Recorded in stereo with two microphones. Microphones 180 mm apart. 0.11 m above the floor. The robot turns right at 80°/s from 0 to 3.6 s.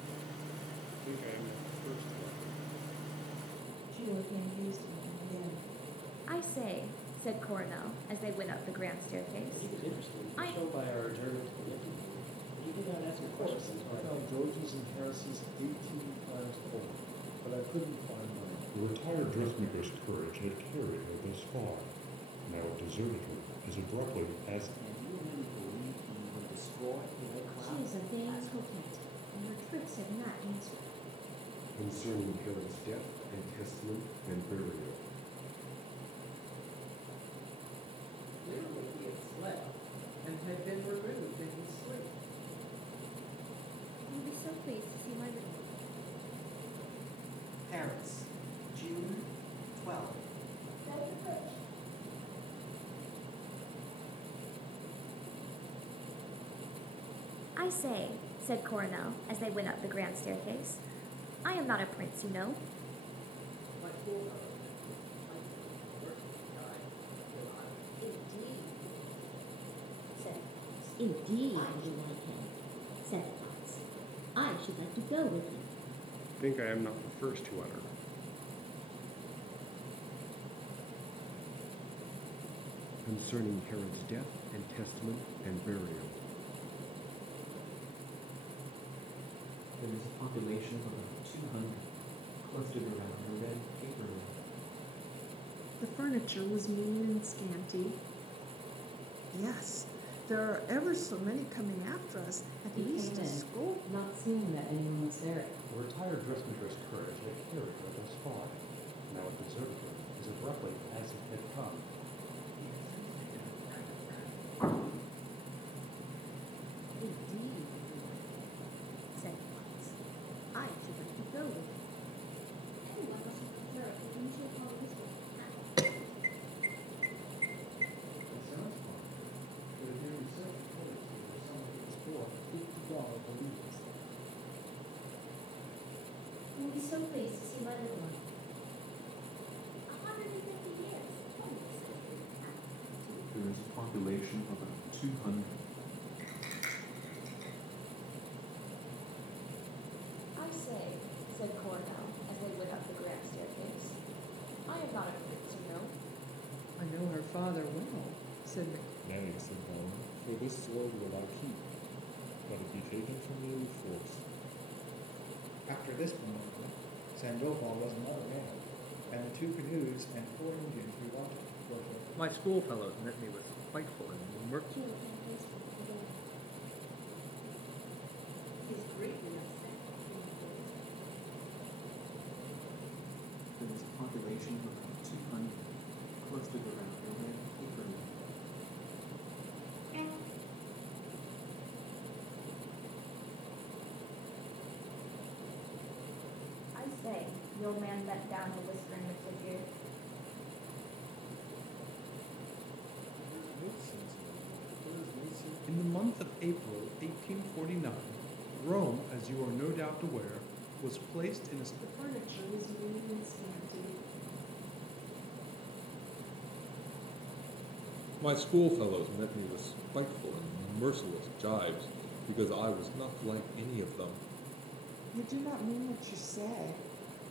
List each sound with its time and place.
1.0 s a man speaking: 110° right, 2 m; by 2.6 s 10° left, 2 m
3.9 s a woman speaking: 35° right (ahead or behind), 6 m
6.3 s a woman speaking: 10° left (ahead or behind), 1.5 m
9.5 s a man speaking: 35° left (ahead or behind), 4 m
13.2 s a man speaking: 25° right (ahead or behind), 3.5 m
18.7 s a man speaking: 45° right (ahead or behind), 3 m
24.8 s a man speaking: 15° right (ahead or behind), 4.5 m
27.6 s a woman speaking: 20° right (ahead or behind), 2.0 m
31.8 s a man speaking: centre (ahead or behind), 6 m
38.5 s a woman speaking: 30° right (ahead or behind), 8 m
44.1 s a woman speaking: 10° right (ahead or behind), 1.7 m
47.7 s a man speaking: 5° left (ahead or behind), 7 m
50.9 s a woman speaking: 25° right (ahead or behind), 8.5 m
57.6 s a woman speaking: 10° right (ahead or behind), 1.2 m
63.8 s a man speaking: 40° right (ahead or behind), 7 m
68.0 s a woman speaking: 40° left (ahead or behind), 3.5 m
71.0 s a woman speaking: 30° right (ahead or behind), 1.4 m
76.4 s a man speaking: 5° left (ahead or behind), 1.4 m
83.0 s a man speaking: 10° left (ahead or behind), 1.1 m
89.8 s a man speaking: 35° right (ahead or behind), 7.5 m
95.8 s a woman speaking: 15° left (ahead or behind), 1.1 m
99.3 s a woman speaking: 20° right (ahead or behind), 1.2 m
102.8 s a woman speaking: 30° right (ahead or behind), 7 m
105.7 s a man speaking: 25° right (ahead or behind), 3.5 m
112.6 s a man speaking: 60° right (ahead or behind), 9.5 m
114.6 s an explosion: 15° left (ahead or behind), 0.8 m
117.0 s a woman speaking: 15° left (ahead or behind), 1.4 m
122.8 s a woman speaking: 55° right (ahead or behind), 3.5 m
125.8 s an alarm: 20° right (ahead or behind), 1.0 m
128.3 s a man speaking: 45° right (ahead or behind), 6 m
131.7 s a man speaking: 25° left (ahead or behind), 3 m
136.6 s a woman speaking: 15° right (ahead or behind), 8.5 m
139.9 s a woman speaking: 70° right (ahead or behind), 3.5 m
143.3 s a man speaking: 10° left (ahead or behind), 5.5 m
146.2 s a rattle: 45° right (ahead or behind), 5 m
150.4 s a woman speaking: 30° left (ahead or behind), 4 m
156.8 s a woman speaking: 20° left (ahead or behind), 1.9 m
159.1 s a man speaking: 40° left (ahead or behind), 1.9 m
165.7 s a man speaking: 45° left (ahead or behind), 2.5 m
172.2 s a man speaking: 10° left (ahead or behind), 1.1 m
174.7 s a woman speaking: 65° right (ahead or behind), 4 m
178.6 s a woman speaking: 65° left (ahead or behind), 5 m
183.6 s a man speaking: 20° left (ahead or behind), 6 m
189.9 s a violin: 35° right (ahead or behind), 1.9 m
196.7 s a woman speaking: 5° right (ahead or behind), 6 m
203.3 s a man speaking: 50° right (ahead or behind), 1.8 m
205.7 s a man speaking: 5° left (ahead or behind), 2 m
211.8 s a woman speaking: 10° right (ahead or behind), 4.5 m
218.2 s a man speaking: 35° right (ahead or behind), 1.3 m
225.1 s a woman speaking: 20° right (ahead or behind), 3 m